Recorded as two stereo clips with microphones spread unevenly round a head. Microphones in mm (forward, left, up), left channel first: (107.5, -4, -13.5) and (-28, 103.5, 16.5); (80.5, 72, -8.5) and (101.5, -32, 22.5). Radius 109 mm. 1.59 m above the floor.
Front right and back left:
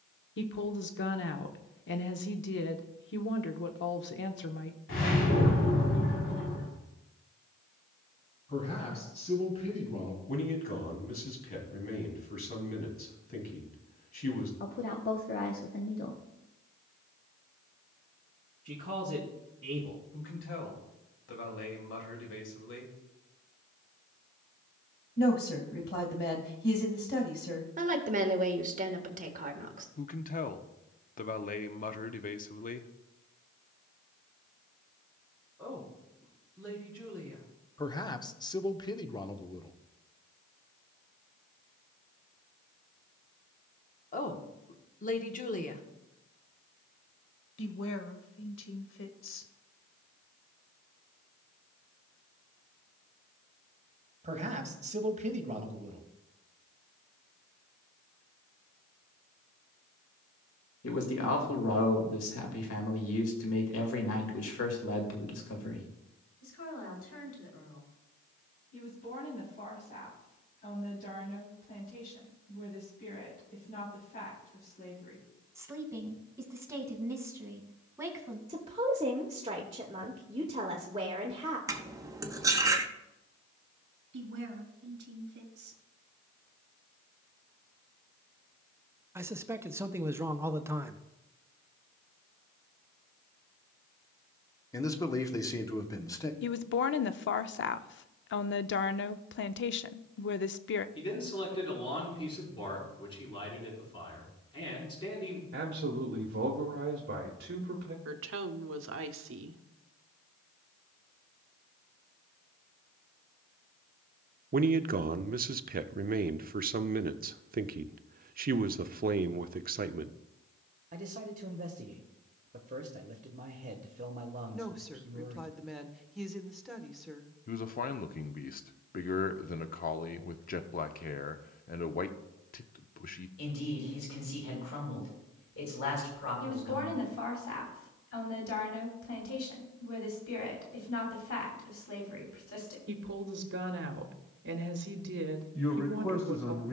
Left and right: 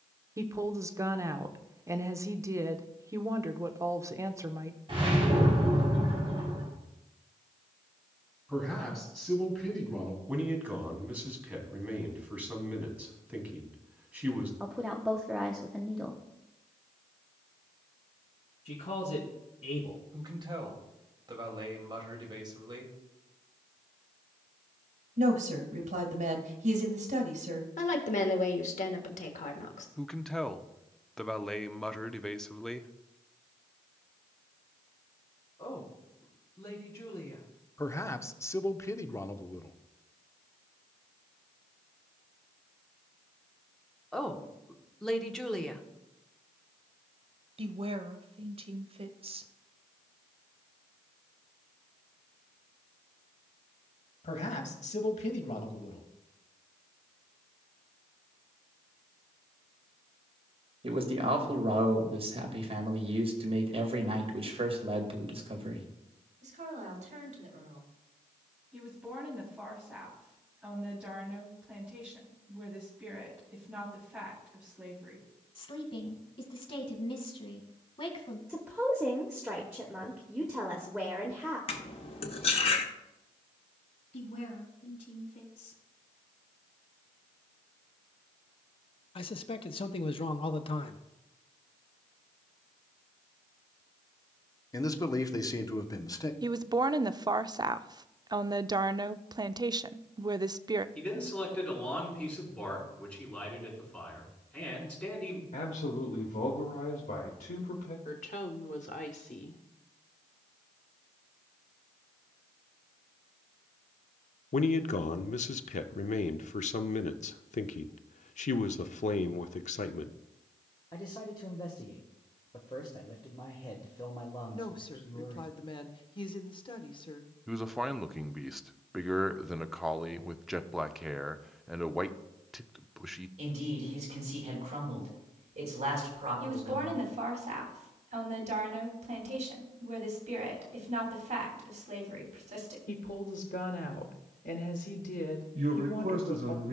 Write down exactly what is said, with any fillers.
He pulled his gun out, and as he did, he wondered what Ulf's answer might be. Perhaps Sybil pitied Rollo. When he had gone, Missus Pett remained for some minutes, thinking. She was... I'll put out both your eyes with a needle. She calls it Abel. Who can tell? The valet muttered evasively. No, sir, replied the man. He is in the study, sir. I like the manly way you stand up and take hard knocks. Who can tell? The valet muttered evasively. Oh, Lady Julia. Perhaps Sybil pitied Ronald a little. Oh, Lady Julia. Beware of fainting fits. Perhaps Sybil pitied Ronald a little. It was the awful row this happy family used to make every night which first led to the discovery. Miss Carlyle turned to the Earl. He was born in the far south, on the D'Arnaud plantation, where the spirit, if not the fact, of slavery. Sleeping is the state of mystery. Wakeful. Supposing, Striped Chipmunk, you tell us where and how. Beware of fainting fits. I suspected something was wrong all the time. In this belief, they seem to have been mistaken. He was born in the far south, on the D'Arnaud plantation, where the spirit... He then selected a long piece of bark, which he lighted at the fire, and, standing absolutely vulgarized by two perplexed... Her tone was icy. When he had gone, Missus Pett remained for some minutes, thinking. She was aflame with excitement. I decided to investigate, but first I lifted my head to fill my lungs. No, sir, replied the man. He is in the study, sir. He was a fine-looking beast, bigger than a collie with jet-black hair and a white-tipped bushy... Indeed, his conceit had crumbled. Its last prop was gone. He was born in the far south, on the D'Arnaud plantation, where the spirit, if not the fact, of slavery persisted. He pulled his gun out, and as he did... Your request is unreasonable.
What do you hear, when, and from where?
0.4 s a woman speaking: 15° right, 1.0 m
4.9 s a whoosh: 40° right, 4 m
8.5 s a man speaking: 15° left, 3 m
10.3 s a man speaking: straight ahead, 3 m
14.6 s a woman speaking: straight ahead, 0.9 m
18.6 s a man speaking: 75° left, 2.5 m
20.1 s a man speaking: 30° right, 2.5 m
25.2 s a woman speaking: 90° right, 1.6 m
27.8 s a woman speaking: 100° left, 1.5 m
30.0 s a man speaking: 10° left, 0.7 m
35.6 s a woman speaking: 45° left, 4 m
37.8 s a man speaking: 30° left, 0.8 m
44.1 s a woman speaking: 10° left, 1.2 m
47.6 s a woman speaking: 40° right, 1.1 m
54.2 s a man speaking: 90° left, 1.6 m
60.8 s a man speaking: 45° right, 1.9 m
66.4 s a woman speaking: 70° right, 2 m
68.7 s a woman speaking: straight ahead, 3.5 m
75.5 s a woman speaking: 65° left, 2 m
78.5 s a woman speaking: 160° right, 0.7 m
81.7 s cutlery clinking: 105° left, 0.9 m
84.1 s a woman speaking: 115° left, 2.5 m
89.2 s a man speaking: 105° left, 0.5 m
94.7 s a man speaking: 35° left, 0.9 m
96.4 s a woman speaking: 20° right, 0.5 m
101.0 s a man speaking: 25° left, 4.5 m
105.5 s a man speaking: 115° left, 1.3 m
108.0 s a woman speaking: 155° left, 0.7 m
114.5 s a man speaking: 95° left, 0.6 m
120.9 s a man speaking: 175° left, 0.8 m
124.5 s a woman speaking: 55° left, 1.2 m
127.5 s a man speaking: 5° left, 0.7 m
133.4 s a man speaking: 60° right, 4.5 m
136.4 s a woman speaking: 65° right, 3 m
142.9 s a woman speaking: 130° left, 1.2 m
145.6 s a man speaking: 110° right, 0.9 m